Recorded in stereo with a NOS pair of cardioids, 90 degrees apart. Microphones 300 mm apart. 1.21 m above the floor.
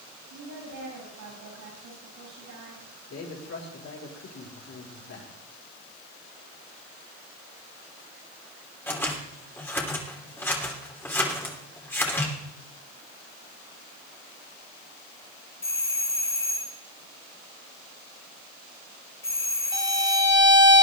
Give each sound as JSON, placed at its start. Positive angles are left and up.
{"t": 0.3, "sound": "a woman speaking", "azimuth_deg": -70, "distance_m": 7.0}
{"t": 3.1, "sound": "a man speaking", "azimuth_deg": 55, "distance_m": 4.0}
{"t": 8.9, "sound": "scissors", "azimuth_deg": 5, "distance_m": 3.0}
{"t": 15.6, "sound": "a doorbell", "azimuth_deg": 10, "distance_m": 1.1}
{"t": 19.7, "sound": "a violin", "azimuth_deg": -15, "distance_m": 2.5}